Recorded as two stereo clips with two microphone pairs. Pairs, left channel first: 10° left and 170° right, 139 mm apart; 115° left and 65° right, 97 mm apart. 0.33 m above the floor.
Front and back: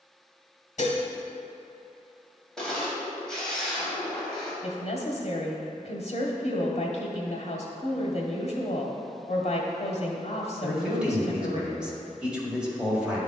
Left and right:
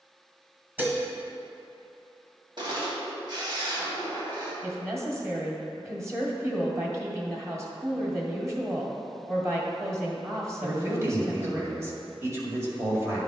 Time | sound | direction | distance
0.8 | dishes clattering | straight ahead | 1.3 m
2.6 | a camera shutter | 75° right | 2 m
4.6 | a woman speaking | 10° right | 1.5 m
10.6 | a man speaking | 95° right | 1.7 m